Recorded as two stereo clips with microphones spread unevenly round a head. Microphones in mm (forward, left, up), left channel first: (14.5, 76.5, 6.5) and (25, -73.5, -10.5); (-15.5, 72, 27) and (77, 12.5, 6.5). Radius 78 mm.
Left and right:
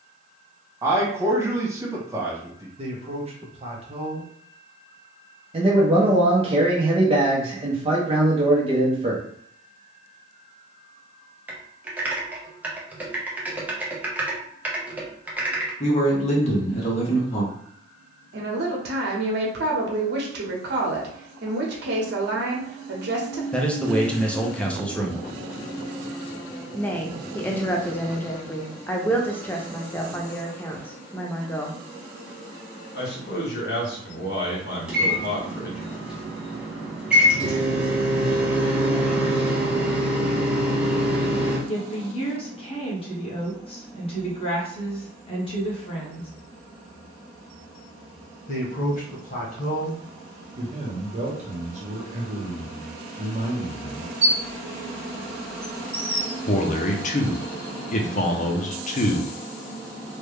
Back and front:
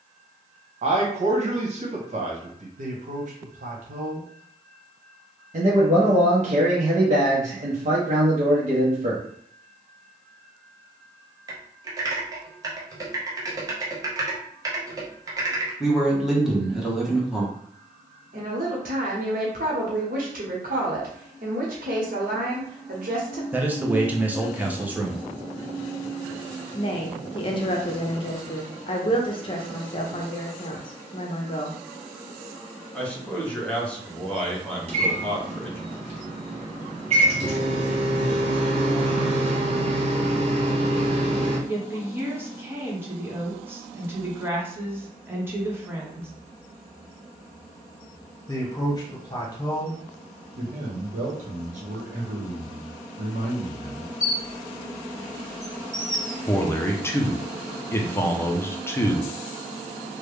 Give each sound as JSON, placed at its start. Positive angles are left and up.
{"t": 0.8, "sound": "a man speaking", "azimuth_deg": -10, "distance_m": 1.2}
{"t": 2.8, "sound": "a man speaking", "azimuth_deg": -30, "distance_m": 1.1}
{"t": 5.5, "sound": "a man speaking", "azimuth_deg": -40, "distance_m": 0.8}
{"t": 11.5, "sound": "typing on a keyboard", "azimuth_deg": -5, "distance_m": 0.8}
{"t": 15.8, "sound": "a man speaking", "azimuth_deg": 60, "distance_m": 1.3}
{"t": 18.3, "sound": "a woman speaking", "azimuth_deg": -70, "distance_m": 1.1}
{"t": 23.5, "sound": "a man speaking", "azimuth_deg": 50, "distance_m": 0.5}
{"t": 26.7, "sound": "a woman speaking", "azimuth_deg": 165, "distance_m": 0.6}
{"t": 32.9, "sound": "a man speaking", "azimuth_deg": 70, "distance_m": 1.4}
{"t": 34.9, "sound": "a microwave", "azimuth_deg": 0, "distance_m": 1.4}
{"t": 41.7, "sound": "a woman speaking", "azimuth_deg": 40, "distance_m": 1.4}
{"t": 48.5, "sound": "a man speaking", "azimuth_deg": 110, "distance_m": 1.1}
{"t": 50.6, "sound": "a man speaking", "azimuth_deg": -45, "distance_m": 1.1}
{"t": 54.2, "sound": "a squeak", "azimuth_deg": 70, "distance_m": 2.0}
{"t": 56.5, "sound": "a man speaking", "azimuth_deg": 95, "distance_m": 0.6}